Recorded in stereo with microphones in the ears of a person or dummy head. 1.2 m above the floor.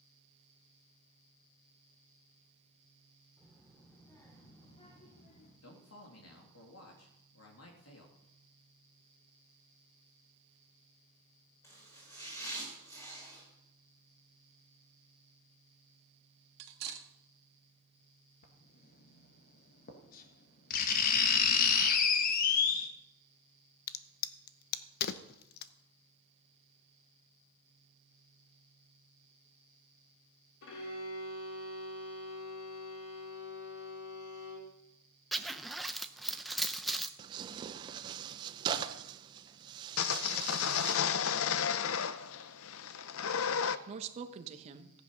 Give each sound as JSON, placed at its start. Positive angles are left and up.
{"t": 3.4, "sound": "a child speaking", "side_deg": 0, "distance_m": 2.5}
{"t": 5.6, "sound": "a man speaking", "side_deg": 75, "distance_m": 2.5}
{"t": 11.6, "sound": "chopping", "side_deg": 20, "distance_m": 4.5}
{"t": 16.6, "sound": "cutlery clinking", "side_deg": -65, "distance_m": 1.4}
{"t": 18.4, "sound": "writing", "side_deg": 50, "distance_m": 1.7}
{"t": 23.9, "sound": "a crack", "side_deg": 55, "distance_m": 0.7}
{"t": 30.6, "sound": "a violin", "side_deg": 70, "distance_m": 2.0}
{"t": 35.3, "sound": "a zipper", "side_deg": 0, "distance_m": 0.7}
{"t": 37.2, "sound": "tearing paper", "side_deg": -25, "distance_m": 0.8}
{"t": 40.0, "sound": "sawing", "side_deg": 70, "distance_m": 0.6}
{"t": 43.9, "sound": "a woman speaking", "side_deg": -35, "distance_m": 1.2}